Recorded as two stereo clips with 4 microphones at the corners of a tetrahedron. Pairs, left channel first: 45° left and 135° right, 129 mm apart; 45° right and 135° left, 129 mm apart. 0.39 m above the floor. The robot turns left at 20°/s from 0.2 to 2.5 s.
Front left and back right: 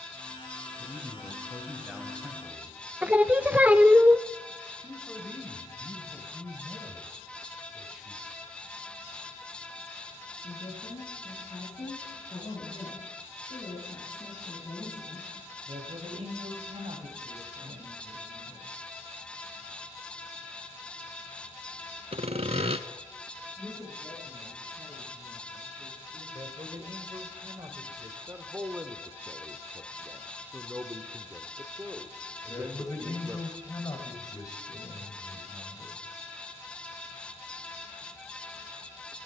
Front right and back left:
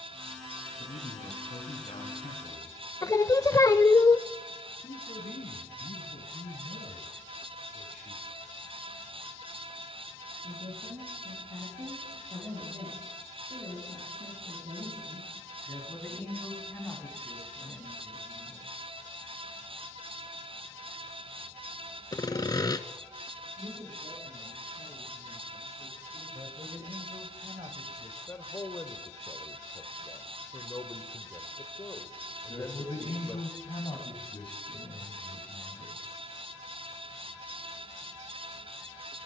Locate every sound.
0.8 s a man speaking: 30° right, 3.5 m; by 2.8 s 65° right, 3.5 m
3.0 s singing: 65° right, 0.5 m
4.8 s a man speaking: 35° right, 3 m
10.4 s a woman speaking: 90° left, 6 m
15.7 s a man speaking: 115° right, 3.5 m
22.1 s sawing: 105° right, 0.6 m
23.6 s a woman speaking: 140° left, 7.5 m
26.3 s a man speaking: 175° left, 1.8 m
28.3 s a man speaking: 80° right, 0.8 m
32.5 s a man speaking: 10° right, 3 m